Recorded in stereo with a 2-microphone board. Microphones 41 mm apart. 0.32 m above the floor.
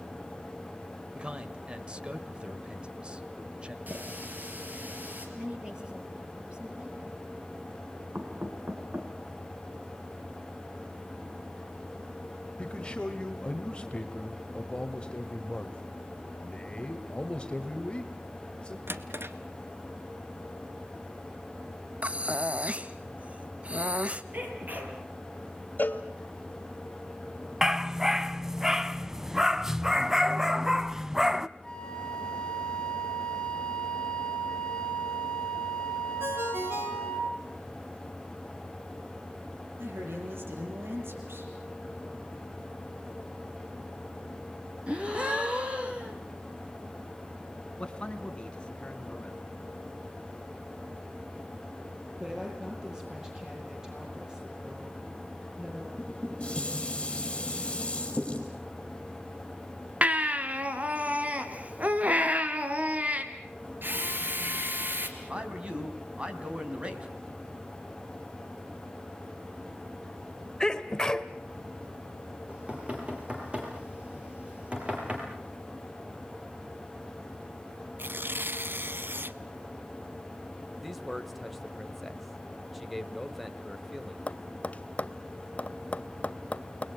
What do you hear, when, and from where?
1.1 s a man speaking: 25° right (ahead or behind), 1.3 m
3.9 s a running tap: 45° right (ahead or behind), 4.5 m
5.4 s a woman speaking: 25° right (ahead or behind), 8 m
8.1 s knocking: 50° right (ahead or behind), 3.5 m
12.6 s a man speaking: 25° left (ahead or behind), 1.6 m
18.9 s a drawer: 80° right, 1.2 m
22.0 s breathing: 35° right (ahead or behind), 0.9 m
24.3 s a sneeze: 45° right (ahead or behind), 7 m
25.8 s a cowbell: 50° left (ahead or behind), 2 m
27.6 s a dog barking: 15° right (ahead or behind), 0.6 m
31.6 s a flute: 15° left (ahead or behind), 6.5 m
36.2 s a ringtone: 80° right, 4.5 m
39.8 s a man speaking: 85° right, 7 m
44.9 s a gasp: 30° right (ahead or behind), 2.5 m
47.8 s a man speaking: 25° left (ahead or behind), 2.5 m
52.2 s a woman speaking: 15° right (ahead or behind), 8 m
56.0 s dishes clattering: 25° left (ahead or behind), 5.5 m
60.0 s a baby crying: 40° right (ahead or behind), 1.7 m
63.8 s a drill: 60° right (ahead or behind), 2.5 m
65.2 s a man speaking: 30° right (ahead or behind), 3 m
70.6 s a sneeze: 20° left (ahead or behind), 1.4 m
72.5 s knocking: 30° right (ahead or behind), 6.5 m
78.0 s tearing paper: 70° right (ahead or behind), 0.6 m
80.8 s a man speaking: centre (ahead or behind), 1.1 m
84.3 s tapping: 35° left (ahead or behind), 0.6 m